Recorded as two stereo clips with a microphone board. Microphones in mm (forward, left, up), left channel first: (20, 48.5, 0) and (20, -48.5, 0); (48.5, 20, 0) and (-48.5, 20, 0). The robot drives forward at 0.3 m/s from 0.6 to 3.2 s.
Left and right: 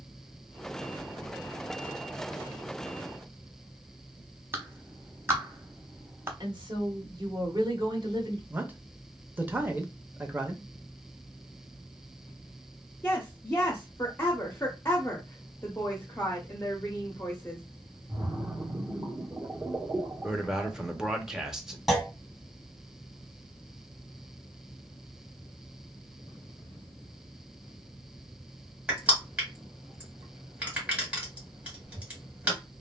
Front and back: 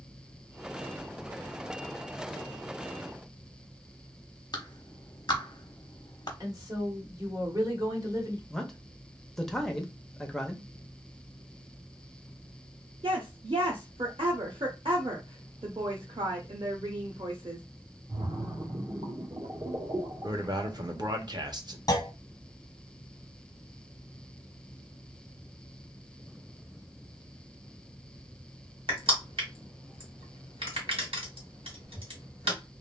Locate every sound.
4.5 s a clap: 30° right, 0.8 m
6.4 s a woman speaking: 130° right, 1.2 m
8.5 s a man speaking: 75° right, 0.5 m
13.0 s a woman speaking: 160° left, 0.6 m
18.1 s a splash: 155° right, 0.9 m
20.2 s a man speaking: 175° right, 0.6 m
21.9 s a clunk: straight ahead, 0.6 m
28.9 s crushing: 170° right, 1.6 m